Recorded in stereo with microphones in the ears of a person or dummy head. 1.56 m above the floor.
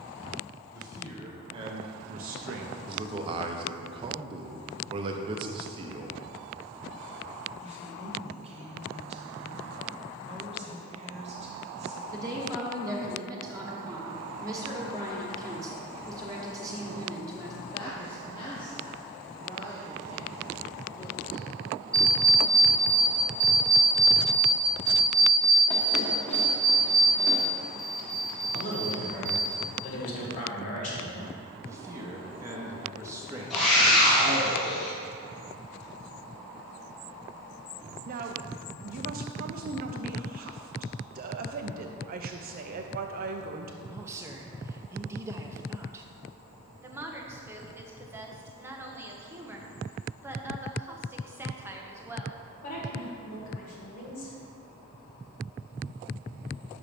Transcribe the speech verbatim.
The fear and restraint of the little eyes that calm blue or like bits of steel. The day following their commitment to Occoquan, Mister O'Brien of Council was directed to see the women to ask the factors. A little more, but there was no proper nourishment. The fear and restraint. Now, you must promise me not to be huffed, uh, offended, I should say, at what I am going to. Oh, sir, indeed I have not. The modern spook is possessed not only of humor, but of a caustic satire as well. But I cannot look at my feelings.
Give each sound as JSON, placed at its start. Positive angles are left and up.
{"t": 0.7, "sound": "a man speaking", "side_deg": -15, "distance_m": 1.5}
{"t": 2.9, "sound": "a man speaking", "side_deg": -35, "distance_m": 0.6}
{"t": 7.6, "sound": "a woman speaking", "side_deg": -35, "distance_m": 1.0}
{"t": 12.1, "sound": "a woman speaking", "side_deg": -20, "distance_m": 1.0}
{"t": 17.6, "sound": "a woman speaking", "side_deg": 30, "distance_m": 0.7}
{"t": 21.9, "sound": "an alarm clock", "side_deg": 5, "distance_m": 1.2}
{"t": 28.5, "sound": "a man speaking", "side_deg": 45, "distance_m": 1.6}
{"t": 31.6, "sound": "a man speaking", "side_deg": -20, "distance_m": 0.7}
{"t": 33.5, "sound": "a scream", "side_deg": 5, "distance_m": 1.9}
{"t": 38.0, "sound": "a woman speaking", "side_deg": -45, "distance_m": 0.5}
{"t": 43.8, "sound": "a man speaking", "side_deg": -15, "distance_m": 0.6}
{"t": 46.8, "sound": "a woman speaking", "side_deg": -10, "distance_m": 0.7}
{"t": 52.6, "sound": "a woman speaking", "side_deg": 50, "distance_m": 1.5}